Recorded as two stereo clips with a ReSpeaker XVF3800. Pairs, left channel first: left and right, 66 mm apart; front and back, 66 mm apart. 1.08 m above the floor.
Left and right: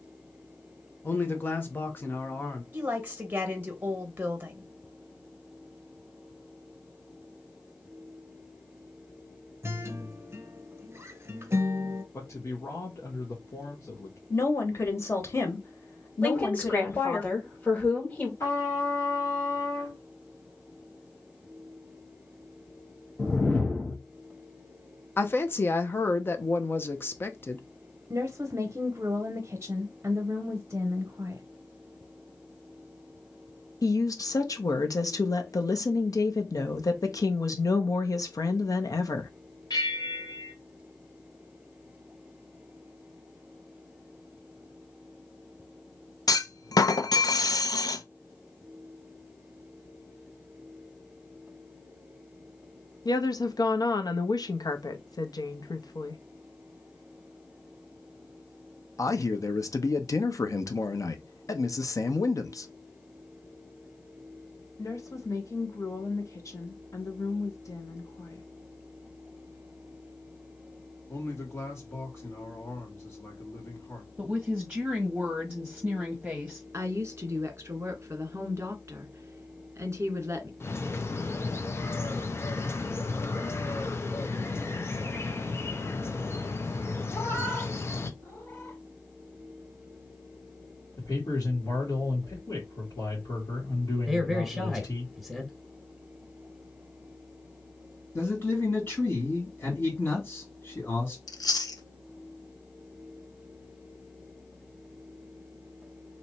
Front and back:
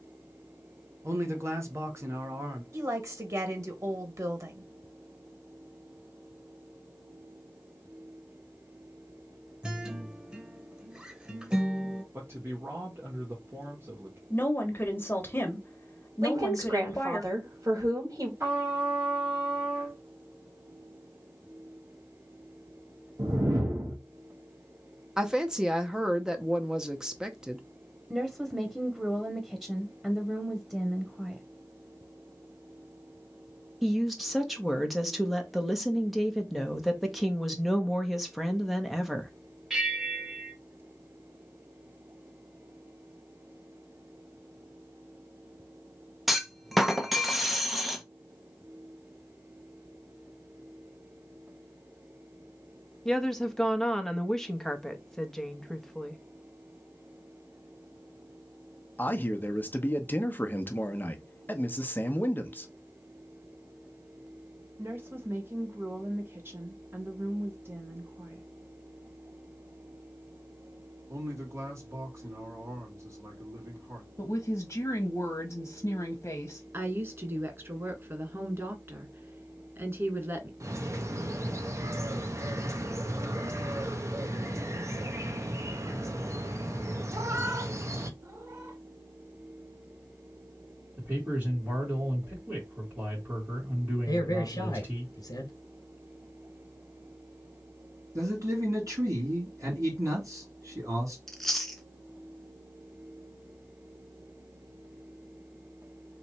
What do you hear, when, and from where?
1.0 s a man speaking: 145° left, 1.2 m
2.7 s a woman speaking: 150° right, 1.6 m
9.6 s a guitar: 110° right, 0.8 m
12.1 s a man speaking: 130° left, 1.3 m
14.3 s a woman speaking: 50° left, 1.3 m
16.2 s a woman speaking: 155° left, 2 m
18.4 s a trumpet: 130° left, 2 m
23.2 s a whoosh: 155° left, 1.2 m
25.2 s a woman speaking: 105° left, 0.7 m
28.1 s a woman speaking: 100° right, 0.8 m
33.8 s a woman speaking: 90° left, 1.0 m
39.7 s a bell: 95° left, 1.5 m
46.3 s a clunk: 90° left, 0.6 m
53.0 s a woman speaking: 80° left, 0.8 m
59.0 s a man speaking: 60° left, 0.8 m
64.8 s a woman speaking: 125° left, 1.5 m
71.1 s a man speaking: 135° left, 2 m
74.2 s a woman speaking: 25° right, 0.9 m
76.7 s a woman speaking: 135° right, 1.5 m
80.6 s a bird: 140° left, 0.8 m
87.1 s a cat meowing: 140° left, 2.0 m
91.0 s a man speaking: 115° left, 2 m
94.1 s a man speaking: 5° right, 1.2 m
98.2 s a man speaking: 145° left, 3 m
101.3 s chewing: 85° left, 0.8 m